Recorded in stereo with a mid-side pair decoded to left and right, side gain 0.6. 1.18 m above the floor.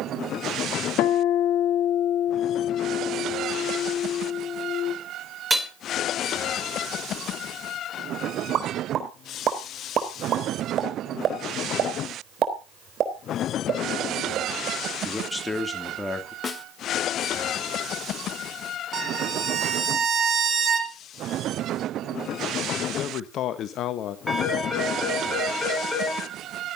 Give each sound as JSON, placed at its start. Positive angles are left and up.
{"t": 1.0, "sound": "a guitar", "azimuth_deg": 65, "distance_m": 1.6}
{"t": 5.5, "sound": "hammering", "azimuth_deg": -5, "distance_m": 3.0}
{"t": 8.5, "sound": "a pop", "azimuth_deg": -50, "distance_m": 3.5}
{"t": 15.0, "sound": "a man speaking", "azimuth_deg": 15, "distance_m": 2.5}
{"t": 16.4, "sound": "a snare drum", "azimuth_deg": 35, "distance_m": 1.0}
{"t": 18.9, "sound": "a violin", "azimuth_deg": -40, "distance_m": 3.0}
{"t": 22.9, "sound": "a man speaking", "azimuth_deg": 55, "distance_m": 1.1}
{"t": 24.3, "sound": "a phone ringing", "azimuth_deg": 10, "distance_m": 7.0}